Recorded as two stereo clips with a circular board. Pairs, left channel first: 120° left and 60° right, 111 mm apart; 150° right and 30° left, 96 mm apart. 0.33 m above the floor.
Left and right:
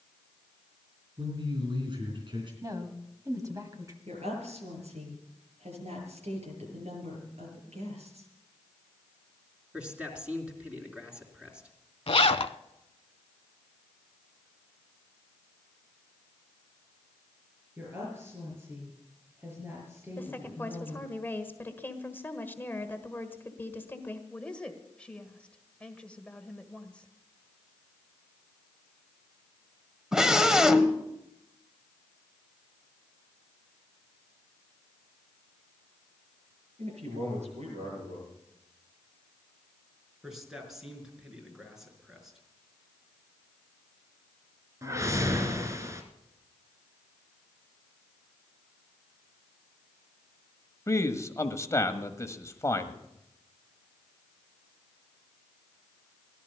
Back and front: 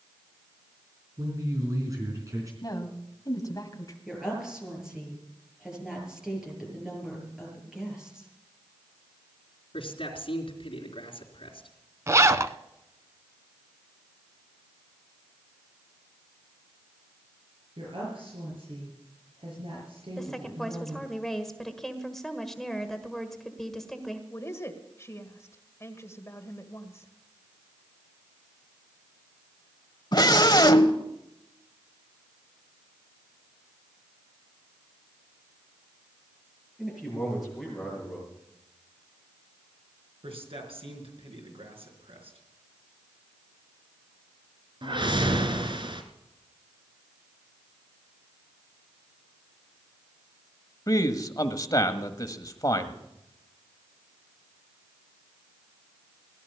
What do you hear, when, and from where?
1.2 s a man speaking: 20° right, 3 m
2.6 s a woman speaking: 110° right, 2.0 m
4.1 s a woman speaking: 55° right, 7.5 m
9.7 s a man speaking: 140° right, 3.5 m
12.1 s a zipper: 90° left, 0.7 m
17.8 s a woman speaking: 10° left, 5.5 m
20.2 s a woman speaking: 130° left, 1.4 m
24.3 s a woman speaking: 170° right, 1.6 m
30.1 s a scream: 145° right, 1.2 m
36.8 s a man speaking: 60° right, 7.5 m
40.2 s a man speaking: 25° left, 5 m
44.8 s a whoosh: straight ahead, 1.9 m
50.9 s a man speaking: 175° left, 1.4 m